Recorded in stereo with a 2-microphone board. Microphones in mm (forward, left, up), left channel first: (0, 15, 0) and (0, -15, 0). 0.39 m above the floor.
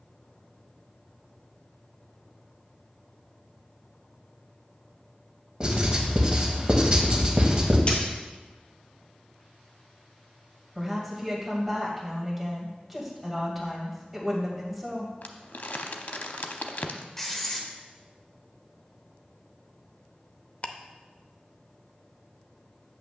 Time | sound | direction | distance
5.6 | writing | 25° right (ahead or behind) | 1.2 m
7.9 | a dropped coin | 45° left (ahead or behind) | 2.0 m
10.8 | a woman speaking | 5° right (ahead or behind) | 2.5 m
15.2 | crumpling | 65° left (ahead or behind) | 0.6 m
17.2 | writing | 15° left (ahead or behind) | 1.2 m
20.6 | ticking | 40° left (ahead or behind) | 0.5 m